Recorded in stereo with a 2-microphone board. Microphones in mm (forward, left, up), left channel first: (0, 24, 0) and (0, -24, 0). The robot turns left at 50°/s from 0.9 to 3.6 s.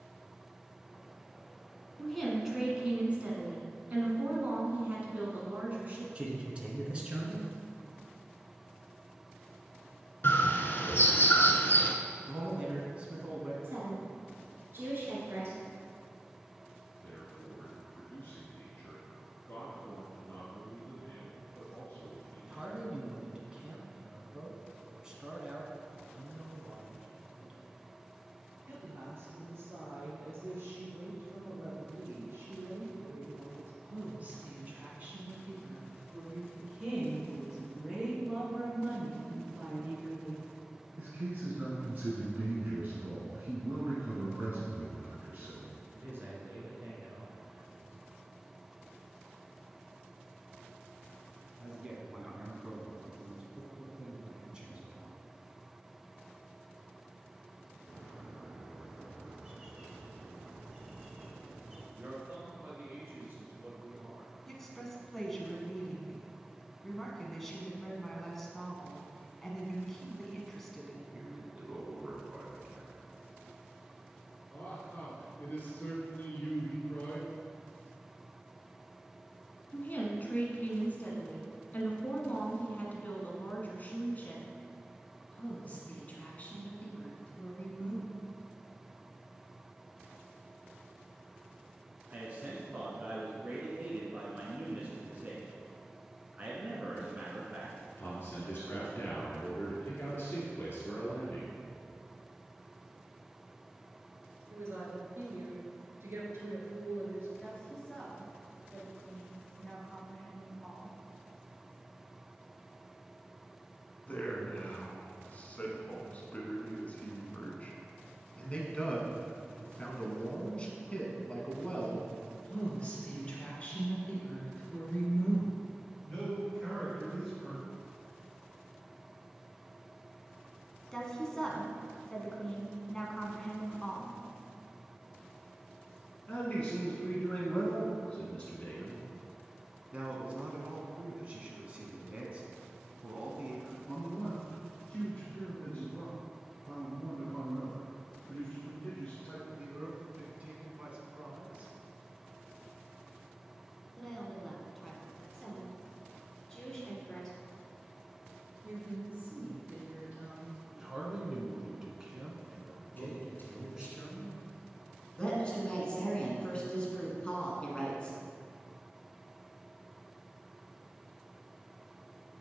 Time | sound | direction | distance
2.0 | a woman speaking | 15° left | 1.6 m
6.2 | a man speaking | 25° right (ahead or behind) | 1.5 m
10.2 | a bird | 55° left (ahead or behind) | 0.6 m
12.3 | a man speaking | 30° right (ahead or behind) | 1.3 m
13.6 | a woman speaking | 50° right (ahead or behind) | 2 m
17.0 | a man speaking | 30° left (ahead or behind) | 1.6 m
22.4 | a man speaking | 15° right (ahead or behind) | 1.2 m
28.7 | a woman speaking | 55° right (ahead or behind) | 2 m
33.8 | a woman speaking | 35° right (ahead or behind) | 1.9 m
36.5 | a woman speaking | 15° right (ahead or behind) | 2 m
41.0 | a man speaking | 40° right (ahead or behind) | 1.3 m
45.9 | a man speaking | 50° right (ahead or behind) | 2.5 m
51.6 | a man speaking | 20° right (ahead or behind) | 1.1 m
57.9 | a bird | 15° right (ahead or behind) | 1.3 m
61.9 | a man speaking | 45° right (ahead or behind) | 2 m
64.5 | a woman speaking | 5° left (ahead or behind) | 1.2 m
71.1 | a man speaking | 25° right (ahead or behind) | 1.5 m
74.5 | a man speaking | 45° left (ahead or behind) | 1.7 m
79.7 | a woman speaking | 40° left (ahead or behind) | 1.2 m
85.3 | a woman speaking | 35° left (ahead or behind) | 1.5 m
92.1 | a man speaking | 35° right (ahead or behind) | 1.3 m
98.0 | a man speaking | 40° left (ahead or behind) | 1.6 m
104.5 | a woman speaking | 60° right (ahead or behind) | 2.0 m
107.4 | a woman speaking | 20° left (ahead or behind) | 2 m
114.1 | a man speaking | 35° left (ahead or behind) | 1.3 m
118.4 | a man speaking | 25° left (ahead or behind) | 1.2 m
122.4 | a woman speaking | 25° left (ahead or behind) | 2 m
126.0 | a man speaking | 5° left (ahead or behind) | 2.5 m
130.9 | a woman speaking | 15° left (ahead or behind) | 1.1 m
136.3 | a man speaking | 20° left (ahead or behind) | 1.2 m
139.9 | a man speaking | 30° right (ahead or behind) | 1.1 m
143.9 | a man speaking | 25° left (ahead or behind) | 2.5 m
149.5 | a man speaking | 30° right (ahead or behind) | 1.5 m
154.0 | a woman speaking | 5° left (ahead or behind) | 1.3 m
155.3 | a woman speaking | 10° left (ahead or behind) | 2.5 m
158.6 | a woman speaking | 35° right (ahead or behind) | 3 m
160.7 | a man speaking | 10° right (ahead or behind) | 1.3 m
163.0 | a man speaking | 45° left (ahead or behind) | 1.6 m
165.2 | a woman speaking | 25° left (ahead or behind) | 1.5 m